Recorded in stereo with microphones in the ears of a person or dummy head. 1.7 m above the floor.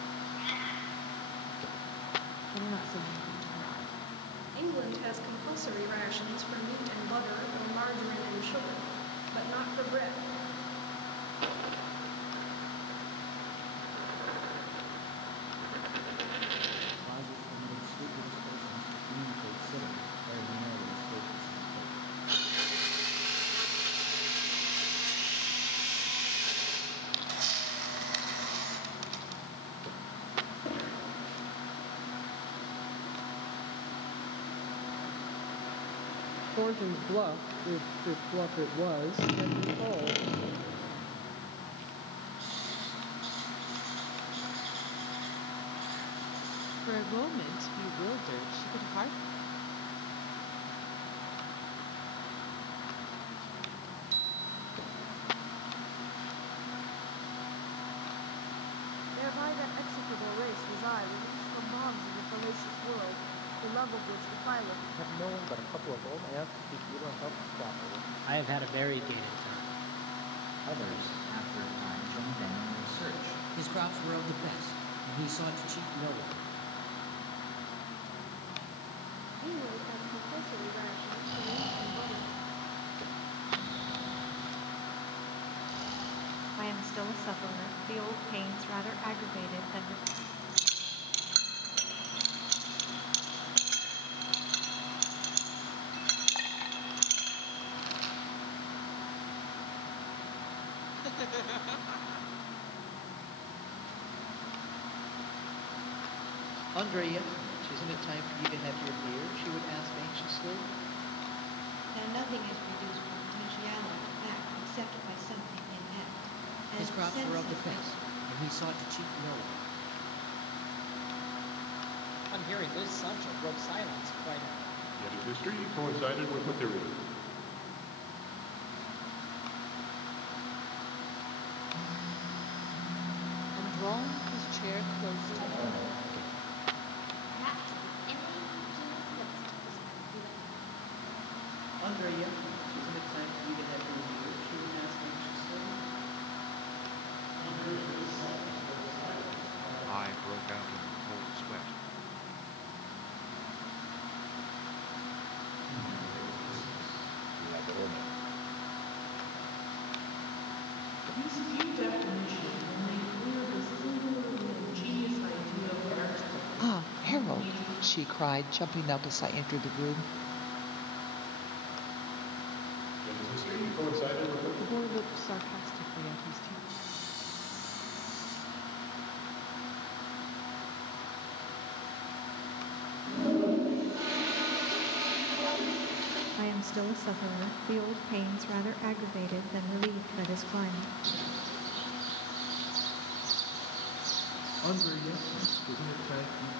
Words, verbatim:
England has compulsory rations for meat and butter, or margarine and sugar, but not for bread. Clauses permitting state legislations to communicate civilly, very narrowly as state dictate. Thornton's bluff, if, if bluff it was, had been called. For a moment, bewildered, she could hardly... Ere by that execrable race was I, released from bonds of the fallacious world, the love of which defileth. I have no one but a couple of old aunts to keep little help to travel with. I have had a variegated time. Others, after a time, joined Benham in the search. His crops were of the best, and he sought to cheat no one. England has compulsory rations for meat and butter. I am still a sufferer, the old pains rather aggravated than... Andrea, isn't it time for you to have your beer? She would ask anxiously. Now nothing is reduced from potentiality to fact, except by something in act. His crops were of the best, and he sought to cheat no one. On hearing this, Sancho broke silence, quite out. Yet his history coincided with what there is. And drawing his chair close to her. Perhaps anything to do with Millicent was you let me know. Andrea, isn't it time for you to have your beer? She would ask anxiously. On hearing this, Sancho broke silence. I broke out in a cold sweat. You never heard of business. Ladrone. These few definitions will make clear the singularly ingenious idea of architecture. Ah, Harold, she cried, jumping up as I entered the room. Yet his history coincided with what the boy looked sarcastically at his teacher. I am still a sufferer, the old pains rather aggravated than relieved by this climate. Andrea, isn't it time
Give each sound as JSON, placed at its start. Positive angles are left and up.
{"t": 0.3, "sound": "a cat meowing", "side_deg": 40, "distance_m": 7.5}
{"t": 2.5, "sound": "a woman speaking", "side_deg": 25, "distance_m": 1.5}
{"t": 4.5, "sound": "a woman speaking", "side_deg": -75, "distance_m": 2.0}
{"t": 11.4, "sound": "a dropped coin", "side_deg": -25, "distance_m": 1.1}
{"t": 17.1, "sound": "a man speaking", "side_deg": -40, "distance_m": 1.2}
{"t": 22.3, "sound": "a blender", "side_deg": -15, "distance_m": 4.0}
{"t": 26.9, "sound": "a camera shutter", "side_deg": -70, "distance_m": 4.0}
{"t": 30.6, "sound": "a dropped coin", "side_deg": 40, "distance_m": 8.5}
{"t": 36.6, "sound": "a woman speaking", "side_deg": -20, "distance_m": 0.6}
{"t": 39.2, "sound": "dripping", "side_deg": 40, "distance_m": 1.3}
{"t": 42.4, "sound": "writing", "side_deg": -45, "distance_m": 9.5}
{"t": 46.9, "sound": "a woman speaking", "side_deg": 80, "distance_m": 0.6}
{"t": 54.1, "sound": "a bicycle bell", "side_deg": -55, "distance_m": 4.5}
{"t": 59.2, "sound": "a woman speaking", "side_deg": -70, "distance_m": 0.5}
{"t": 65.0, "sound": "a man speaking", "side_deg": 10, "distance_m": 0.8}
{"t": 68.3, "sound": "a man speaking", "side_deg": -25, "distance_m": 0.7}
{"t": 70.7, "sound": "a man speaking", "side_deg": -20, "distance_m": 2.5}
{"t": 73.6, "sound": "a man speaking", "side_deg": -55, "distance_m": 1.3}
{"t": 79.4, "sound": "a woman speaking", "side_deg": -25, "distance_m": 0.9}
{"t": 81.2, "sound": "snoring", "side_deg": -30, "distance_m": 9.5}
{"t": 86.5, "sound": "a woman speaking", "side_deg": 0, "distance_m": 1.0}
{"t": 90.1, "sound": "a rattle", "side_deg": -70, "distance_m": 3.5}
{"t": 96.3, "sound": "a clink", "side_deg": 35, "distance_m": 0.9}
{"t": 97.8, "sound": "a pop", "side_deg": -60, "distance_m": 3.5}
{"t": 101.0, "sound": "laughter", "side_deg": 65, "distance_m": 0.9}
{"t": 106.7, "sound": "a man speaking", "side_deg": -5, "distance_m": 1.7}
{"t": 111.9, "sound": "a woman speaking", "side_deg": -45, "distance_m": 3.0}
{"t": 116.8, "sound": "a man speaking", "side_deg": -55, "distance_m": 0.9}
{"t": 122.3, "sound": "a man speaking", "side_deg": 20, "distance_m": 1.8}
{"t": 125.0, "sound": "a man speaking", "side_deg": 5, "distance_m": 1.8}
{"t": 131.7, "sound": "a phone buzzing", "side_deg": 25, "distance_m": 7.5}
{"t": 133.6, "sound": "a woman speaking", "side_deg": 15, "distance_m": 0.9}
{"t": 135.3, "sound": "a man speaking", "side_deg": -15, "distance_m": 3.0}
{"t": 137.3, "sound": "a woman speaking", "side_deg": 80, "distance_m": 2.5}
{"t": 141.8, "sound": "a man speaking", "side_deg": -40, "distance_m": 2.5}
{"t": 147.3, "sound": "a man speaking", "side_deg": -60, "distance_m": 9.5}
{"t": 149.8, "sound": "a man speaking", "side_deg": -5, "distance_m": 0.5}
{"t": 155.7, "sound": "a man speaking", "side_deg": -70, "distance_m": 9.5}
{"t": 157.4, "sound": "a man speaking", "side_deg": -55, "distance_m": 0.7}
{"t": 161.1, "sound": "a woman speaking", "side_deg": 45, "distance_m": 7.0}
{"t": 166.6, "sound": "a woman speaking", "side_deg": 20, "distance_m": 0.5}
{"t": 173.0, "sound": "a man speaking", "side_deg": 15, "distance_m": 6.5}
{"t": 174.6, "sound": "a woman speaking", "side_deg": 20, "distance_m": 0.6}
{"t": 176.7, "sound": "sawing", "side_deg": 70, "distance_m": 4.0}
{"t": 183.1, "sound": "a toilet flushing", "side_deg": -15, "distance_m": 2.5}
{"t": 186.3, "sound": "a woman speaking", "side_deg": -45, "distance_m": 0.6}
{"t": 191.0, "sound": "a bird", "side_deg": -50, "distance_m": 1.8}
{"t": 194.6, "sound": "a man speaking", "side_deg": 70, "distance_m": 1.5}